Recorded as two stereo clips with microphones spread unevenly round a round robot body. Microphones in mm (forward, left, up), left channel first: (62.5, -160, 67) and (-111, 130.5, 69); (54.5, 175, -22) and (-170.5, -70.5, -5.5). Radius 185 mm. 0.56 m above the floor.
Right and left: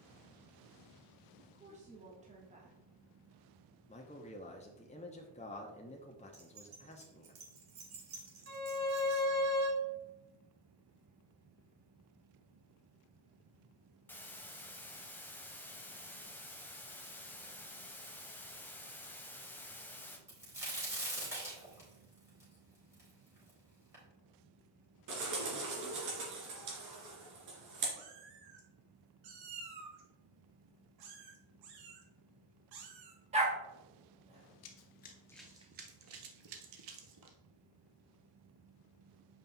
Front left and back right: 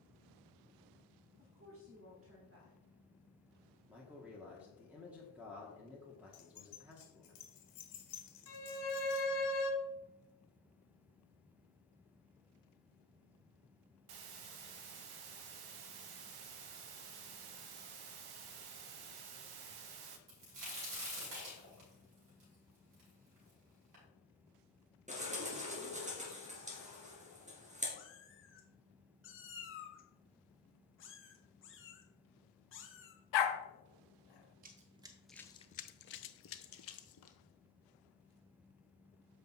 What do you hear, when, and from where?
1.4 s a woman speaking: 175° right, 1.4 m
3.9 s a man speaking: 45° right, 0.9 m
6.3 s keys jangling: 70° left, 2 m
8.5 s a violin: 60° left, 1.4 m
14.1 s a hiss: 145° right, 0.9 m
20.3 s a crack: 155° right, 3.5 m
25.1 s a bird: 160° left, 2.5 m
28.0 s a cat meowing: 100° left, 1.5 m
33.3 s a dog barking: 50° left, 1.0 m
34.6 s running footsteps: 85° right, 0.7 m; by 37.4 s 95° left, 1.3 m